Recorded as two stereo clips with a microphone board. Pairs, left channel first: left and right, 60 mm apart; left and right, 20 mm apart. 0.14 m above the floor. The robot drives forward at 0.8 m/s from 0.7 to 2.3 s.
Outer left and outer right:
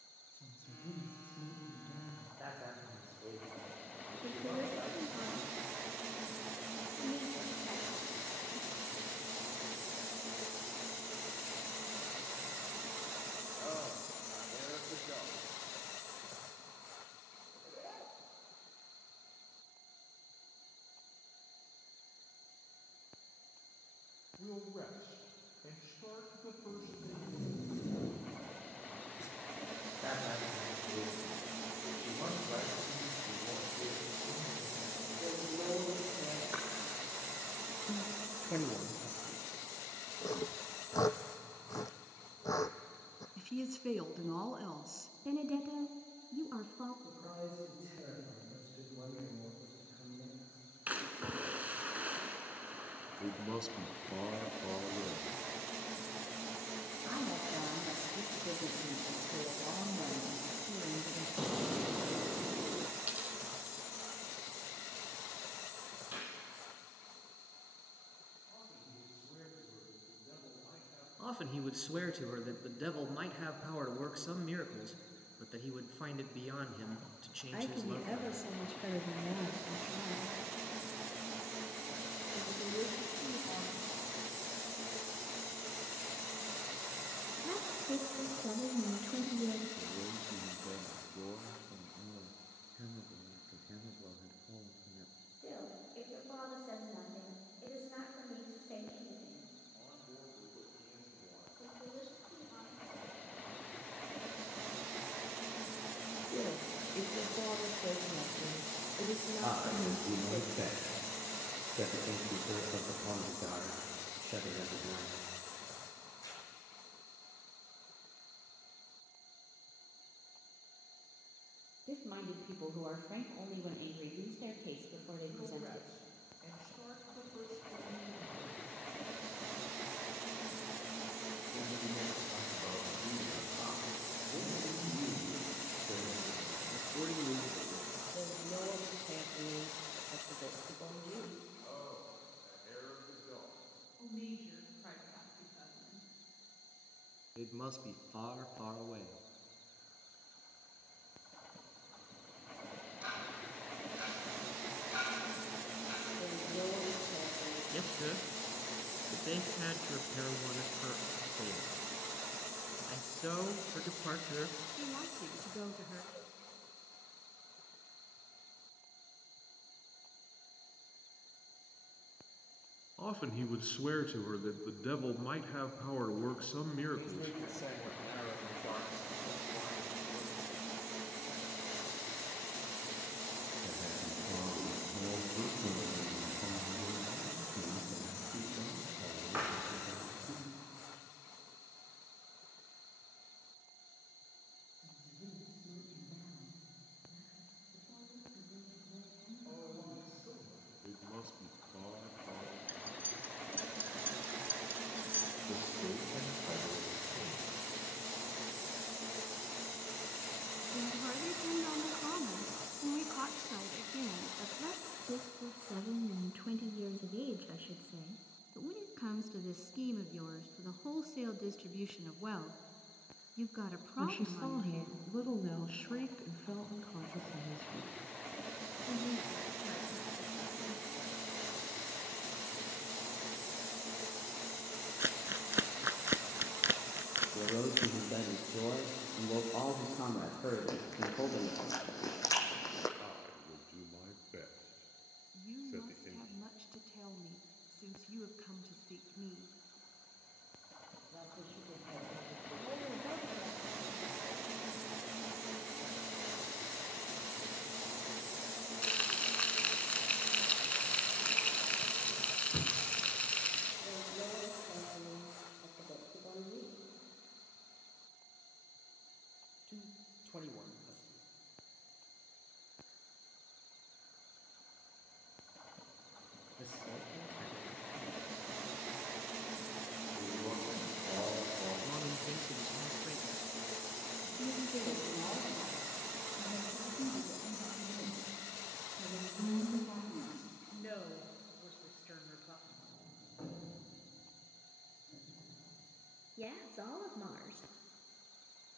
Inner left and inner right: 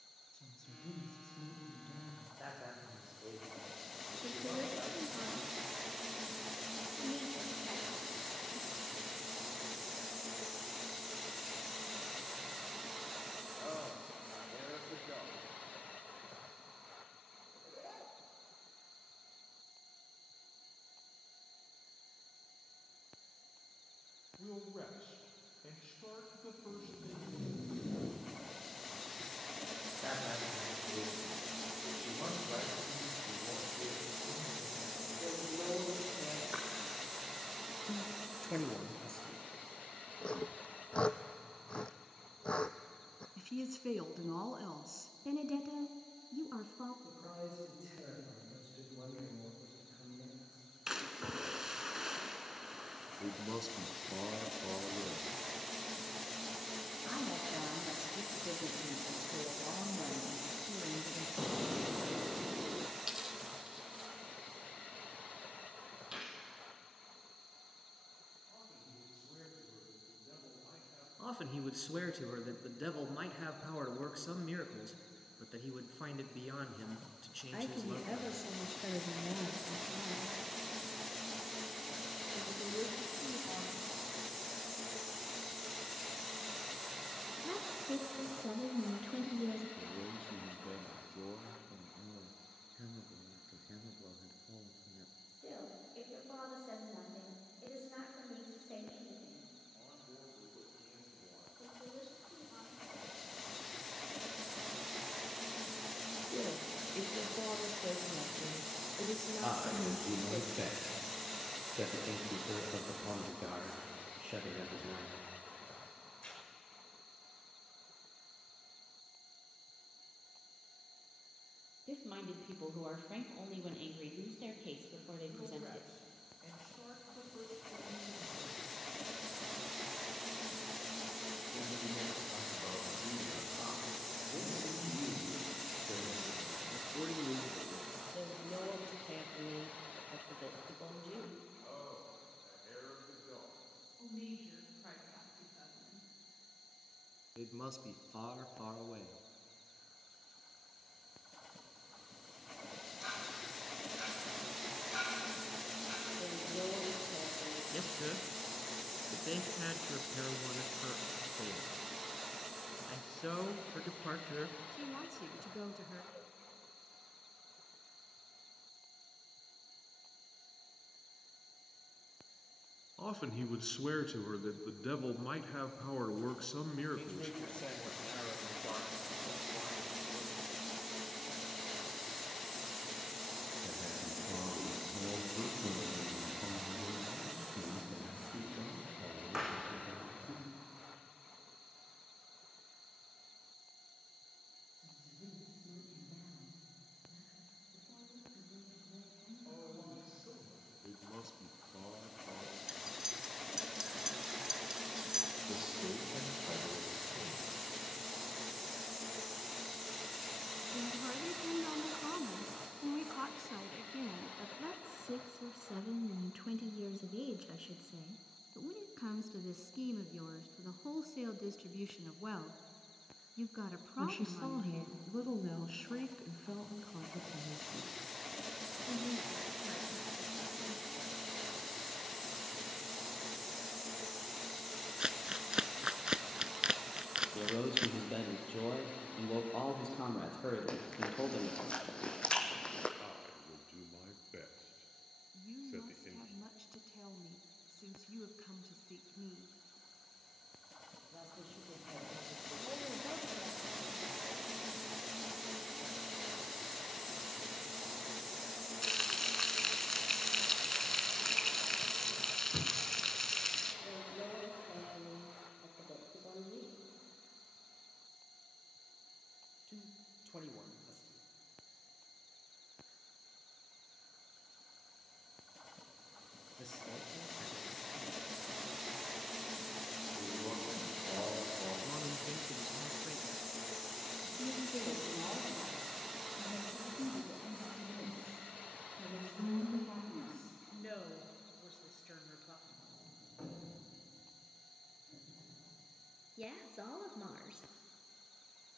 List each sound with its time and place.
0.3 s a woman speaking: 40° left (ahead or behind), 3.5 m; by 2.3 s 30° left (ahead or behind), 4.5 m
2.4 s a man speaking: 35° right (ahead or behind), 6 m
4.2 s a woman speaking: 50° right (ahead or behind), 1.8 m
7.0 s a woman speaking: 40° left (ahead or behind), 4 m
13.6 s a man speaking: 20° left (ahead or behind), 5.5 m
17.5 s a zipper: 5° right (ahead or behind), 2.5 m
24.4 s a man speaking: 60° left (ahead or behind), 4.5 m
26.7 s tape being pulled: 55° left (ahead or behind), 1.9 m
30.0 s a man speaking: 35° right (ahead or behind), 6.5 m
35.2 s a woman speaking: 80° right, 7.5 m
36.5 s a splash: 30° right (ahead or behind), 4.5 m
37.8 s a man speaking: 30° left (ahead or behind), 2.5 m
40.2 s sawing: 75° left (ahead or behind), 0.9 m
43.4 s a woman speaking: 5° right (ahead or behind), 1.3 m
45.2 s a woman speaking: 25° right (ahead or behind), 1.2 m
47.0 s a man speaking: 40° right (ahead or behind), 10 m
50.9 s a splash: 25° right (ahead or behind), 1.8 m
53.2 s a man speaking: 10° right (ahead or behind), 1.4 m
57.0 s a woman speaking: 45° right (ahead or behind), 2.5 m
61.4 s an explosion: 5° right (ahead or behind), 0.8 m
63.0 s a dropped coin: 30° right (ahead or behind), 1.8 m
66.1 s a gunshot: 35° right (ahead or behind), 5 m
68.5 s a man speaking: 35° left (ahead or behind), 8.5 m
71.2 s a man speaking: 5° right (ahead or behind), 2.0 m
77.5 s a woman speaking: 10° right (ahead or behind), 3 m
82.3 s a woman speaking: 75° left (ahead or behind), 5.5 m
87.4 s a woman speaking: 10° right (ahead or behind), 2 m
89.8 s a man speaking: 15° left (ahead or behind), 4 m
91.7 s a man speaking: 45° right (ahead or behind), 2 m
95.3 s a woman speaking: 15° left (ahead or behind), 9.5 m
99.7 s a man speaking: centre (ahead or behind), 6 m
101.6 s a woman speaking: 20° left (ahead or behind), 5.5 m
106.1 s a woman speaking: 35° left (ahead or behind), 2.5 m
109.4 s a man speaking: 60° right (ahead or behind), 3 m
116.1 s tearing paper: 75° left (ahead or behind), 6.5 m
121.9 s a woman speaking: 60° right (ahead or behind), 3.5 m
125.3 s a man speaking: centre (ahead or behind), 6 m
131.5 s a man speaking: 20° right (ahead or behind), 7.5 m
134.3 s a man speaking: 75° right (ahead or behind), 9.5 m
136.7 s a man speaking: 20° left (ahead or behind), 1.2 m
138.1 s a woman speaking: 30° left (ahead or behind), 4 m
141.6 s a man speaking: 20° left (ahead or behind), 7.5 m
144.0 s a woman speaking: 15° left (ahead or behind), 10 m
147.4 s a man speaking: 20° right (ahead or behind), 1.3 m
153.0 s ticking: 25° right (ahead or behind), 8 m
156.2 s a woman speaking: 70° left (ahead or behind), 4 m
157.7 s a man speaking: 20° left (ahead or behind), 1.4 m
164.7 s a woman speaking: 5° right (ahead or behind), 1.2 m
166.1 s a cowbell: 15° left (ahead or behind), 4 m
173.0 s a man speaking: 25° left (ahead or behind), 1.2 m
177.0 s a man speaking: 65° left (ahead or behind), 4 m
183.6 s a man speaking: 70° right (ahead or behind), 5.5 m
189.3 s a door slam: 25° right (ahead or behind), 7.5 m
194.8 s a woman speaking: 15° left (ahead or behind), 9 m
199.4 s a man speaking: 45° right (ahead or behind), 5.5 m
200.8 s a man speaking: 25° right (ahead or behind), 1.6 m
202.7 s cutlery clinking: 35° right (ahead or behind), 0.9 m
205.5 s a man speaking: 30° right (ahead or behind), 4 m
210.7 s a woman speaking: centre (ahead or behind), 1.2 m
214.6 s a woman speaking: 35° right (ahead or behind), 1.2 m
218.6 s a woman speaking: 10° right (ahead or behind), 1.1 m
224.0 s a woman speaking: 20° left (ahead or behind), 1.3 m
228.9 s a woman speaking: 40° left (ahead or behind), 2 m
235.0 s crumpling: 50° right (ahead or behind), 0.5 m
237.3 s a man speaking: 50° left (ahead or behind), 3.5 m
240.7 s chewing: 80° left, 2 m
243.0 s a man speaking: 50° right (ahead or behind), 2 m
245.3 s a woman speaking: 20° right (ahead or behind), 1.4 m
251.1 s a woman speaking: 30° right (ahead or behind), 4 m
252.6 s a woman speaking: 55° right (ahead or behind), 3.5 m
258.8 s frying: 25° left (ahead or behind), 1.2 m
263.8 s a woman speaking: 35° left (ahead or behind), 4 m
269.7 s a man speaking: 20° right (ahead or behind), 3 m
276.6 s a man speaking: 30° left (ahead or behind), 2.5 m
280.2 s a man speaking: 40° right (ahead or behind), 8.5 m
281.8 s a man speaking: 10° right (ahead or behind), 1.1 m
284.2 s a woman speaking: 75° left (ahead or behind), 5.5 m
290.7 s a woman speaking: 25° left (ahead or behind), 2.5 m
292.7 s a sliding door: 55° left (ahead or behind), 7.5 m
296.4 s a woman speaking: 45° right (ahead or behind), 2.0 m